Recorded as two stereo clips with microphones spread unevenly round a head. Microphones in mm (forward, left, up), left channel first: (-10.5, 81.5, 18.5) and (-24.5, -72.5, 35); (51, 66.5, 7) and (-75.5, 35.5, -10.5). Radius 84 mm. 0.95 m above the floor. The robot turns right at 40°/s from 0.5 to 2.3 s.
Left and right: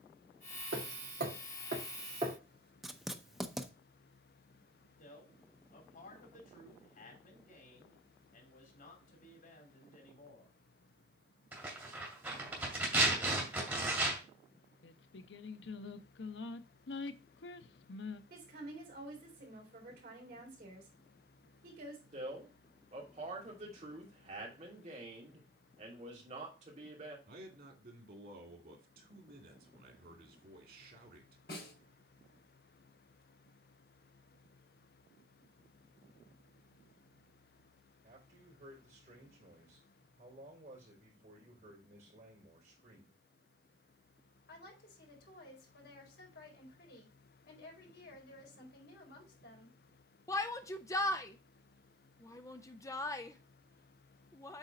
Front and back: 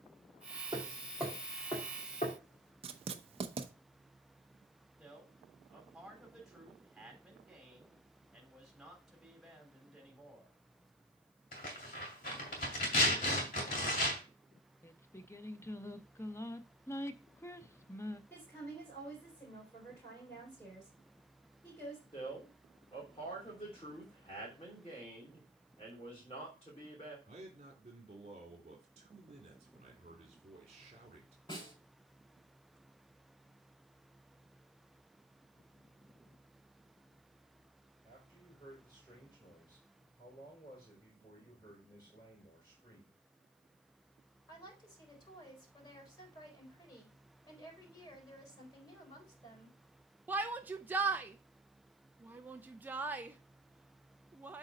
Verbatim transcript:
Still, a part of the truth had been gained and was not to be abandoned anymore. It's beginning to look a lot like Christmas. His coming is always the signal for returning downstairs. He goes. Still, a part of the truth had been gained and was not to be abandoned. I had not been below above two minutes when I heard his voice shouting. After you heard the strange noise, how long was it before you heard Miss Langmore scream? I like to see the toys, for they are so bright and pretty, and every year there is something new amongst them. Why won't you die? Why won't you die? Why?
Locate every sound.
0.7 s hammering: 100° right, 2 m; by 2.7 s 35° right, 2 m
2.8 s writing: 170° left, 0.8 m
5.0 s a man speaking: 110° left, 3.5 m
11.5 s tearing paper: 15° right, 2.5 m
14.8 s singing: 80° left, 0.6 m
18.3 s a woman speaking: 60° right, 3.5 m
22.1 s a man speaking: 50° right, 3 m
27.3 s a man speaking: 115° right, 2.5 m
31.5 s a snare drum: 65° left, 4.5 m
38.0 s a man speaking: 50° right, 4 m
44.5 s a woman speaking: 70° left, 4.5 m
50.3 s a shout: 135° left, 0.6 m